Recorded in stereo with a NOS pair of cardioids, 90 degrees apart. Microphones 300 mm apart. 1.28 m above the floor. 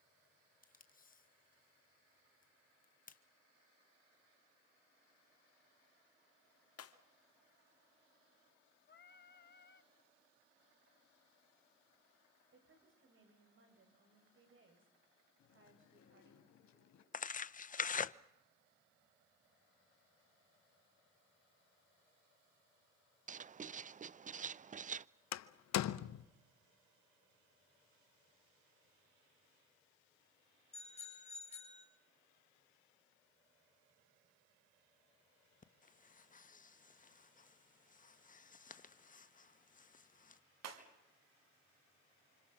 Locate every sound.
0.6 s tape being pulled: 30° left, 1.7 m
6.8 s breaking glass: 55° left, 2 m
8.9 s singing: 35° left, 1.5 m
12.5 s a woman speaking: 45° right, 7.5 m
15.4 s chewing: 70° left, 4.5 m
17.1 s tearing paper: 25° left, 0.8 m
23.3 s writing: 25° right, 0.5 m
25.3 s a door slam: 65° left, 1.0 m
30.7 s a bicycle bell: 20° left, 5.5 m
35.6 s breathing: 30° left, 1.2 m
40.6 s breaking glass: 70° right, 3 m